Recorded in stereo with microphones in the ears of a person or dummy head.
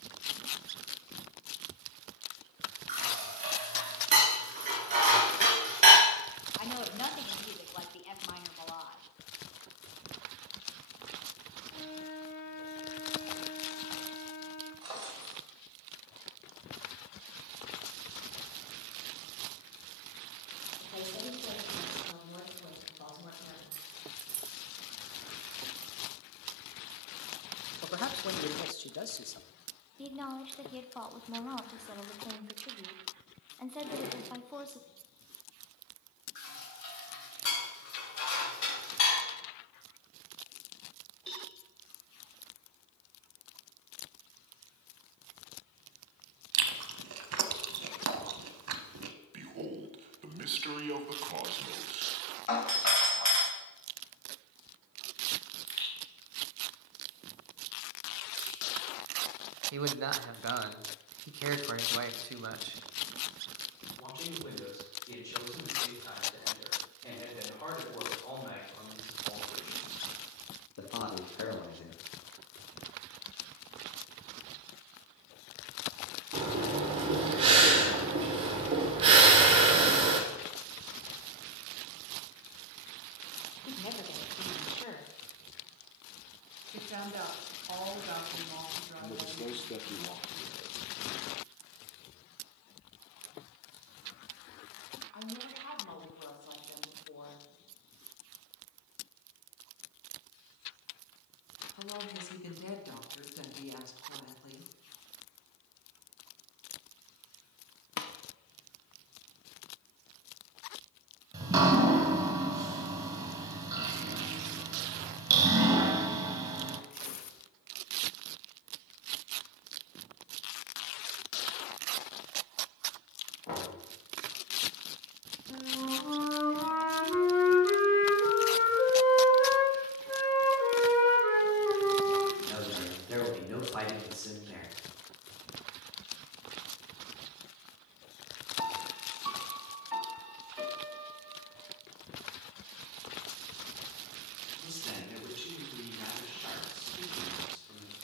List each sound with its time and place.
2.9 s dishes clattering: 35° right (ahead or behind), 2 m
6.6 s a woman speaking: 35° left (ahead or behind), 0.8 m
11.7 s a flute: 45° left (ahead or behind), 1.7 m
14.8 s a drawer: 20° right (ahead or behind), 1.3 m
20.8 s a woman speaking: 60° left (ahead or behind), 3.5 m
23.7 s keys jangling: 40° right (ahead or behind), 0.8 m
27.8 s a man speaking: 70° left (ahead or behind), 0.7 m
30.0 s a woman speaking: centre (ahead or behind), 0.8 m
33.8 s a drawer: 40° left (ahead or behind), 0.9 m
36.4 s dishes clattering: 70° left (ahead or behind), 4.5 m
41.3 s a cowbell: 5° left (ahead or behind), 2 m
46.5 s chewing: 70° right (ahead or behind), 0.6 m
49.3 s a man speaking: 40° right (ahead or behind), 0.6 m
52.5 s a doorbell: 40° left (ahead or behind), 2.5 m
55.3 s a pop: 35° right (ahead or behind), 1.5 m
59.7 s a man speaking: 60° right (ahead or behind), 0.6 m
64.0 s a man speaking: 20° left (ahead or behind), 5 m
70.8 s a man speaking: 75° left (ahead or behind), 1.0 m
76.3 s breathing: 25° right (ahead or behind), 0.7 m
83.7 s a woman speaking: 25° left (ahead or behind), 1.4 m
86.7 s a woman speaking: 40° right (ahead or behind), 1.1 m
89.0 s a man speaking: 30° left (ahead or behind), 0.9 m
95.1 s a woman speaking: 80° left, 2 m
101.7 s a woman speaking: 90° left, 1.7 m
108.0 s a pop: 50° left (ahead or behind), 0.6 m
111.3 s dripping: 20° right (ahead or behind), 0.7 m
116.9 s tearing paper: 45° left (ahead or behind), 0.6 m
123.5 s knocking: 45° left (ahead or behind), 2.5 m
125.5 s a flute: 10° left (ahead or behind), 3 m
132.4 s a man speaking: 5° left (ahead or behind), 3 m
138.6 s a piano: 10° right (ahead or behind), 0.9 m
144.6 s a man speaking: 5° left (ahead or behind), 3.5 m